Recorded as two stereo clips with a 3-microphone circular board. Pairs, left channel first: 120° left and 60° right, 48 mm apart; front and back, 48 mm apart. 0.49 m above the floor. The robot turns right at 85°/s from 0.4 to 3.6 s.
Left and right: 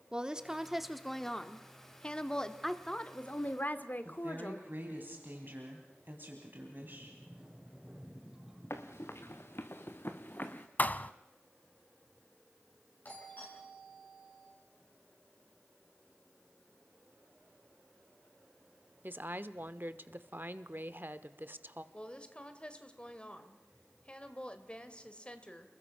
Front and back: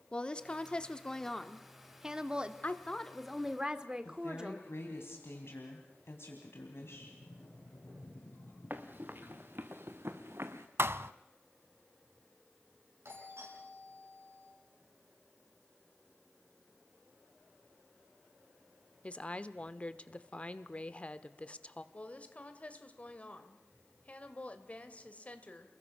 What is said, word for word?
While this contest was going on, Hannibal... I thought it was only raspberry cordial. The very greatest danger, answered the dervish. His eyes wandered to the fine gray head of this tall... While this contest was going on, Hannibal advanced his center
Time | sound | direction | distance
0.1 | a woman speaking | 10° right | 1.1 m
2.6 | a woman speaking | 35° left | 1.2 m
4.0 | a woman speaking | 20° right | 3 m
6.8 | a sliding door | 25° left | 8.5 m
8.7 | running footsteps | 140° left | 2.5 m
10.8 | a thud | 170° left | 0.6 m
13.1 | a doorbell | 170° left | 6.5 m
19.0 | a woman speaking | 50° right | 0.9 m
21.9 | a woman speaking | 55° left | 1.9 m